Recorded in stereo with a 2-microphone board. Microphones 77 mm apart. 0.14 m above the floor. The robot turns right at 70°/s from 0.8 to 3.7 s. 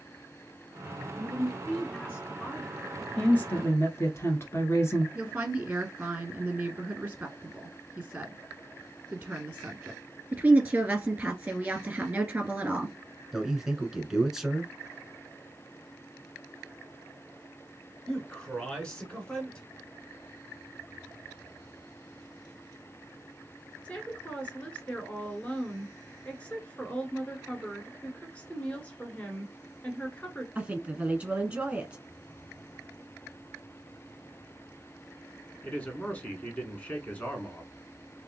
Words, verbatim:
I don't think so. He instantly met the attempt by raising... You'll find the air fine and the neighborhood respectable, he said, to turn the subject. Between the two of us and Patsy, we ought to have no trouble at all. Don't you think we could do it, sir? You cry, sycophant. Santa Claus lives there all alone, except for Old Mother Hubbard, who cooks the meals for him, and her cupboard... I think the village will enjoy it. It is a mercy he didn't shake his arm off.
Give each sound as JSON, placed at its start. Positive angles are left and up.
{"t": 1.2, "sound": "a woman speaking", "azimuth_deg": -40, "distance_m": 1.9}
{"t": 3.2, "sound": "a woman speaking", "azimuth_deg": 15, "distance_m": 1.7}
{"t": 5.2, "sound": "a woman speaking", "side_deg": -15, "distance_m": 1.4}
{"t": 10.3, "sound": "a woman speaking", "side_deg": -20, "distance_m": 1.7}
{"t": 13.3, "sound": "a man speaking", "side_deg": -5, "distance_m": 1.2}
{"t": 18.1, "sound": "a man speaking", "side_deg": 15, "distance_m": 1.6}
{"t": 23.9, "sound": "a woman speaking", "side_deg": 20, "distance_m": 1.4}
{"t": 30.6, "sound": "a woman speaking", "side_deg": -15, "distance_m": 1.6}
{"t": 35.6, "sound": "a man speaking", "side_deg": 20, "distance_m": 1.2}